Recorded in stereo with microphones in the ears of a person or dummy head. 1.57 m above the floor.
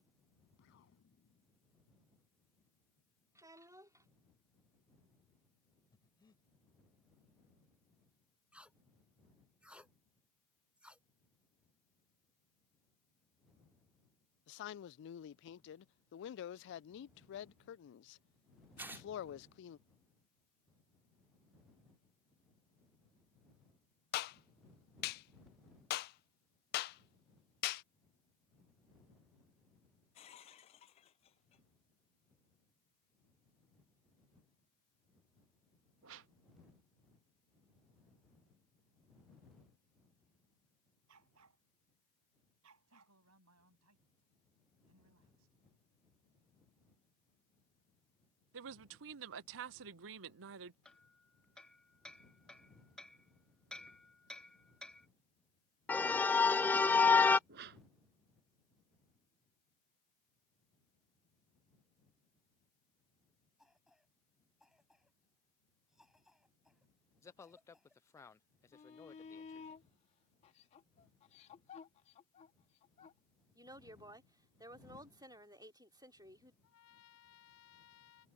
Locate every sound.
0.6 s an explosion: 60° left (ahead or behind)
3.4 s a child speaking: 20° right (ahead or behind)
5.9 s breathing: 20° left (ahead or behind)
8.5 s tape being pulled: 10° right (ahead or behind)
14.5 s a man speaking: 70° left (ahead or behind)
18.8 s tearing paper: 10° right (ahead or behind)
24.1 s a clap: 60° left (ahead or behind)
30.1 s breaking glass: 40° left (ahead or behind)
36.0 s a whoosh: 70° right (ahead or behind)
41.1 s a dog barking: 80° right
42.9 s a man speaking: 85° right
48.5 s a woman speaking: 55° right (ahead or behind)
50.9 s hammering: centre (ahead or behind)
55.9 s a car horn: 15° left (ahead or behind)
57.5 s a whoosh: 55° right (ahead or behind)
63.6 s a cough: 5° right (ahead or behind)
67.2 s a man speaking: 20° left (ahead or behind)
68.7 s a shout: 40° left (ahead or behind)
73.5 s a woman speaking: 25° right (ahead or behind)
76.6 s a trumpet: 85° left